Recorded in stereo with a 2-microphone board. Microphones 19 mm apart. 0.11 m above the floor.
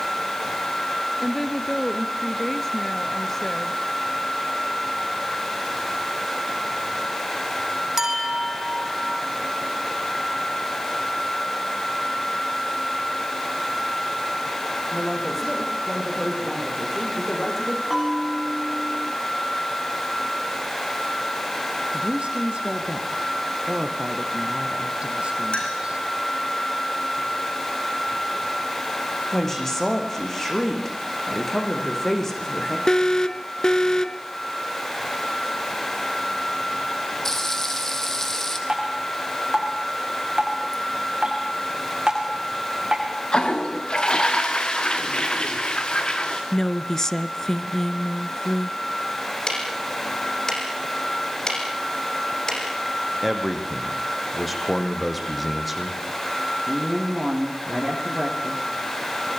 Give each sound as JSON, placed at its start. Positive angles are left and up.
{"t": 1.2, "sound": "a woman speaking", "side_deg": 20, "distance_m": 1.8}
{"t": 8.0, "sound": "a clink", "side_deg": -30, "distance_m": 4.0}
{"t": 14.9, "sound": "a man speaking", "side_deg": 5, "distance_m": 8.0}
{"t": 17.9, "sound": "a bell", "side_deg": 0, "distance_m": 8.0}
{"t": 21.9, "sound": "a woman speaking", "side_deg": -65, "distance_m": 3.5}
{"t": 25.5, "sound": "a clink", "side_deg": 75, "distance_m": 5.0}
{"t": 29.3, "sound": "a woman speaking", "side_deg": 15, "distance_m": 6.0}
{"t": 32.9, "sound": "an alarm", "side_deg": 30, "distance_m": 1.0}
{"t": 37.2, "sound": "frying", "side_deg": 15, "distance_m": 3.5}
{"t": 38.7, "sound": "dripping", "side_deg": -45, "distance_m": 7.5}
{"t": 43.3, "sound": "a toilet flushing", "side_deg": 55, "distance_m": 3.0}
{"t": 46.5, "sound": "a woman speaking", "side_deg": 25, "distance_m": 1.2}
{"t": 49.5, "sound": "ticking", "side_deg": 45, "distance_m": 6.5}
{"t": 53.2, "sound": "a man speaking", "side_deg": 0, "distance_m": 4.0}
{"t": 56.7, "sound": "a man speaking", "side_deg": -35, "distance_m": 7.0}